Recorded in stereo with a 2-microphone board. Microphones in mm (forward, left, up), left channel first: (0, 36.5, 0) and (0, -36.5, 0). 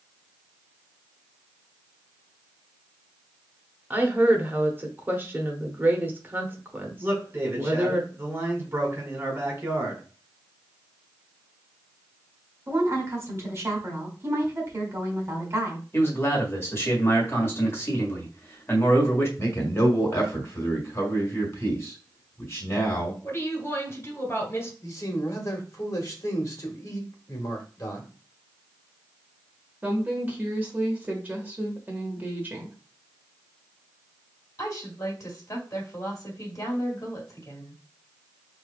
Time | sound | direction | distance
3.9 | a woman speaking | 25° right (ahead or behind) | 0.9 m
7.0 | a man speaking | 30° right (ahead or behind) | 1.5 m
12.7 | a woman speaking | 35° right (ahead or behind) | 1.5 m
15.9 | a man speaking | 35° left (ahead or behind) | 1.4 m
19.4 | a man speaking | 40° left (ahead or behind) | 2 m
23.2 | a woman speaking | 35° left (ahead or behind) | 1.8 m
24.8 | a man speaking | 50° left (ahead or behind) | 1.5 m
29.8 | a woman speaking | 25° right (ahead or behind) | 1.1 m
34.6 | a woman speaking | 50° left (ahead or behind) | 1.8 m